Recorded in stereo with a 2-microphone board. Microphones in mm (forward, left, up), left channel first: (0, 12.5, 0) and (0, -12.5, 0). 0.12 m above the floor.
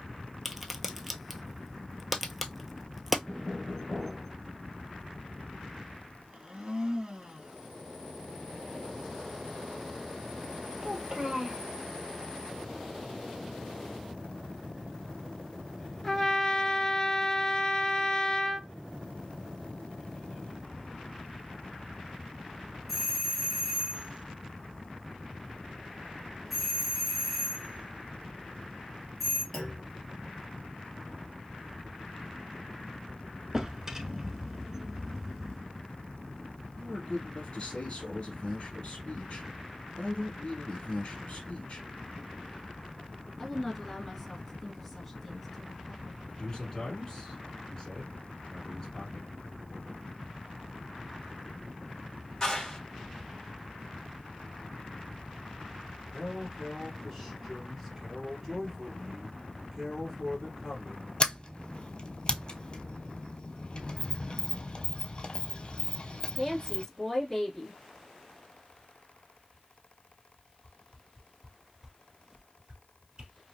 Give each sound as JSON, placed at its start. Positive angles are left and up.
{"t": 0.5, "sound": "a crack", "side_deg": -10, "distance_m": 0.6}
{"t": 3.2, "sound": "knocking", "side_deg": 20, "distance_m": 1.1}
{"t": 6.3, "sound": "a blender", "side_deg": -35, "distance_m": 0.7}
{"t": 10.8, "sound": "a child speaking", "side_deg": -35, "distance_m": 1.6}
{"t": 16.0, "sound": "a trumpet", "side_deg": 20, "distance_m": 0.5}
{"t": 22.9, "sound": "a doorbell", "side_deg": 0, "distance_m": 1.8}
{"t": 29.5, "sound": "a clunk", "side_deg": 5, "distance_m": 1.9}
{"t": 33.5, "sound": "a drawer", "side_deg": -20, "distance_m": 0.8}
{"t": 36.8, "sound": "a man speaking", "side_deg": 40, "distance_m": 1.5}
{"t": 43.4, "sound": "a woman speaking", "side_deg": 10, "distance_m": 1.1}
{"t": 46.3, "sound": "a man speaking", "side_deg": 20, "distance_m": 2.5}
{"t": 52.4, "sound": "a clap", "side_deg": 20, "distance_m": 2.0}
{"t": 56.1, "sound": "a man speaking", "side_deg": -10, "distance_m": 2.0}
{"t": 61.2, "sound": "a sliding door", "side_deg": 50, "distance_m": 0.6}
{"t": 66.4, "sound": "a woman speaking", "side_deg": 10, "distance_m": 1.5}
{"t": 70.6, "sound": "a whoosh", "side_deg": -35, "distance_m": 1.6}